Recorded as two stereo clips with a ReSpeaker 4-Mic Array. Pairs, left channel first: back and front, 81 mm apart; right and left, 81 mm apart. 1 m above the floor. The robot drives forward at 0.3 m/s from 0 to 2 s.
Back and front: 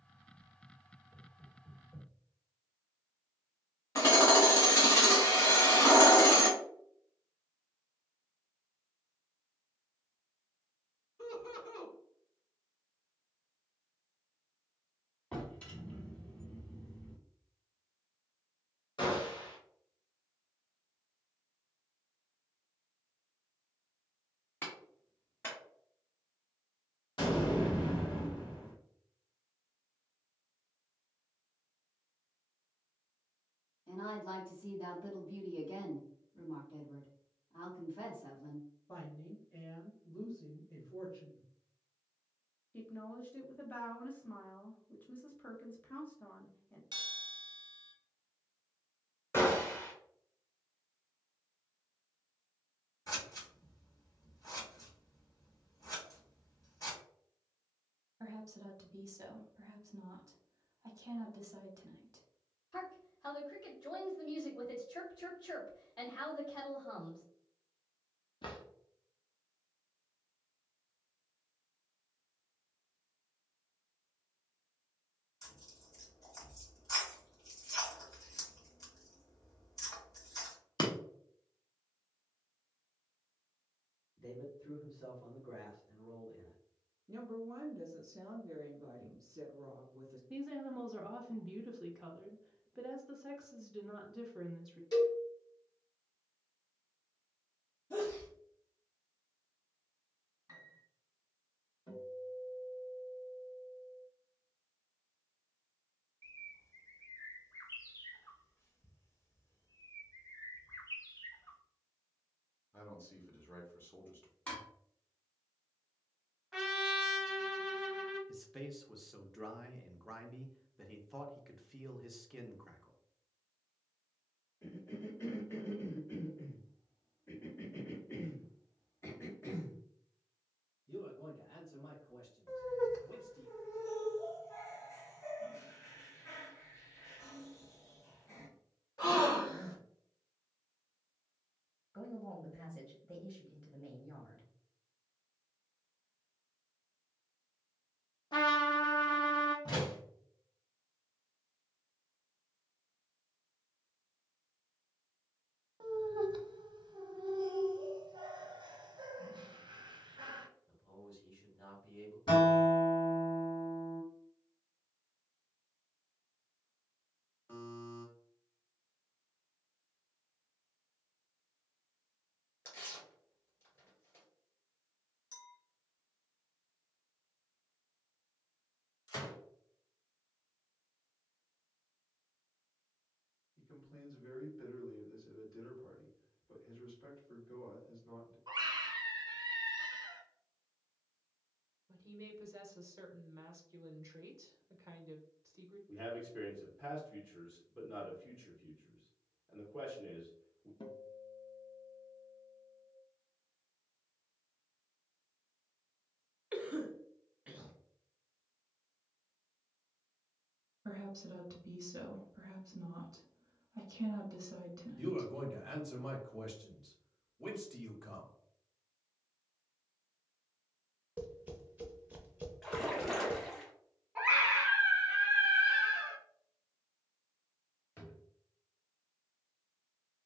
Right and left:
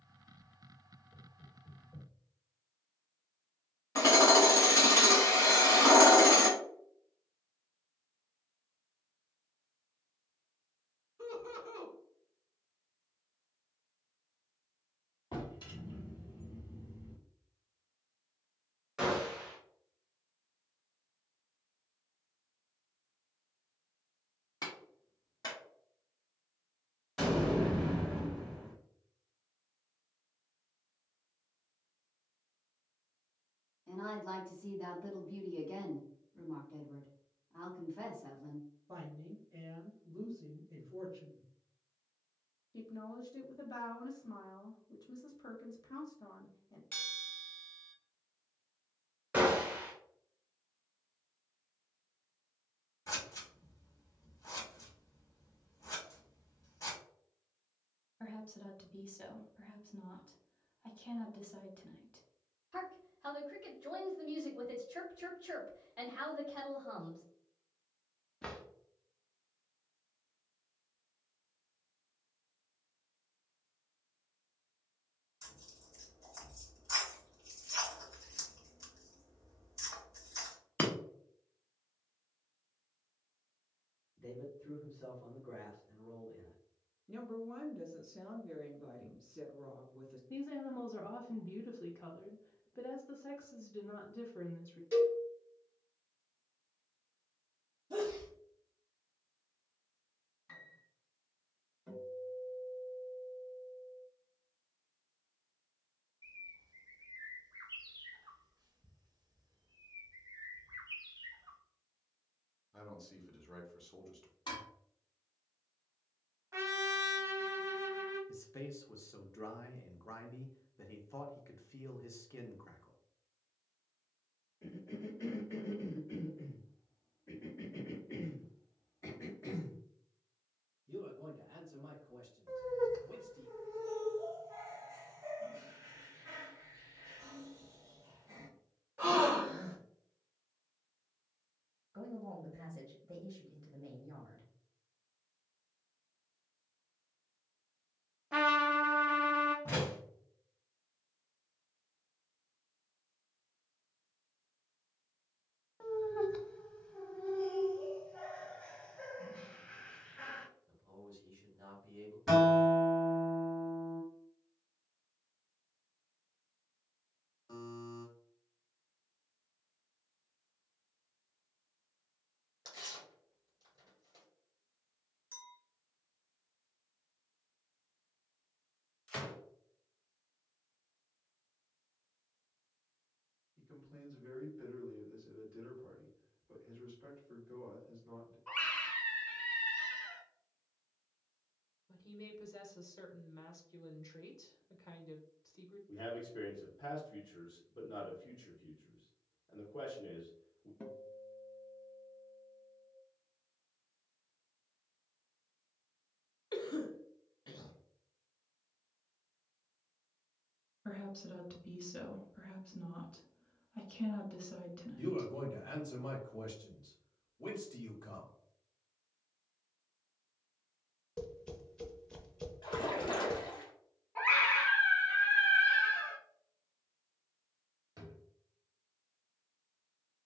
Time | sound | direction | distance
1.1 | knocking | 145° right | 1.1 m
4.0 | hammering | 130° right | 1.0 m
11.2 | laughter | 145° left | 1.0 m
15.3 | a drawer | 105° right | 1.5 m
19.0 | a gunshot | 170° left | 1.1 m
24.6 | a clap | 120° right | 1.1 m
27.2 | an explosion | straight behind | 1.8 m
33.9 | a woman speaking | 160° right | 1.6 m
38.9 | a woman speaking | 140° left | 1.3 m
42.7 | a woman speaking | 115° right | 0.8 m
46.9 | a bell | 25° right | 0.9 m
49.3 | a gunshot | 145° left | 0.8 m
53.1 | scissors | 140° right | 1.5 m
58.2 | a woman speaking | 30° right | 0.8 m
62.7 | a woman speaking | 165° left | 1.8 m
68.4 | a drawer | 170° right | 0.6 m
75.4 | tearing paper | 135° left | 1.5 m
80.8 | breaking glass | 155° right | 0.6 m
84.2 | a man speaking | 160° right | 1.4 m
87.1 | a woman speaking | 10° right | 0.9 m
90.3 | a woman speaking | 75° right | 0.5 m
94.9 | a cowbell | 150° left | 1.7 m
97.9 | a sneeze | 120° left | 1.6 m
100.5 | a piano | 30° right | 1.1 m
101.9 | a guitar | straight behind | 1.9 m
106.2 | a bird | 125° left | 0.6 m
112.7 | a man speaking | 170° right | 0.8 m
114.5 | dishes clattering | 105° right | 0.9 m
116.5 | a trumpet | 90° left | 0.6 m
118.3 | a man speaking | 90° right | 0.6 m
124.6 | a cough | 135° right | 1.3 m
130.9 | a man speaking | 135° left | 1.3 m
132.5 | laughter | 130° left | 1.2 m
139.0 | a gasp | 150° left | 1.3 m
141.9 | a man speaking | 120° left | 0.9 m
148.3 | a trumpet | 165° left | 0.7 m
149.7 | a door slam | 150° right | 0.9 m
155.8 | laughter | 15° right | 0.6 m
160.7 | a man speaking | 140° left | 1.2 m
162.3 | a guitar | straight behind | 2.0 m
167.5 | a buzzer | 115° right | 0.9 m
172.7 | tearing paper | 125° left | 2.0 m
175.3 | a clink | 155° left | 1.5 m
179.1 | a gunshot | 160° right | 1.3 m
183.6 | a man speaking | 165° left | 1.8 m
188.5 | a scream | 25° right | 0.9 m
191.9 | a woman speaking | 50° right | 0.7 m
195.9 | a man speaking | 90° right | 0.8 m
200.8 | a guitar | 165° right | 0.5 m
206.5 | a cough | 75° right | 0.5 m
210.8 | a woman speaking | 20° right | 1.0 m
215.0 | a man speaking | 85° right | 1.3 m
221.2 | tapping | 25° right | 0.6 m
222.6 | a splash | 95° right | 0.8 m
224.2 | a scream | 50° right | 0.9 m
228.0 | a drawer | 125° left | 0.7 m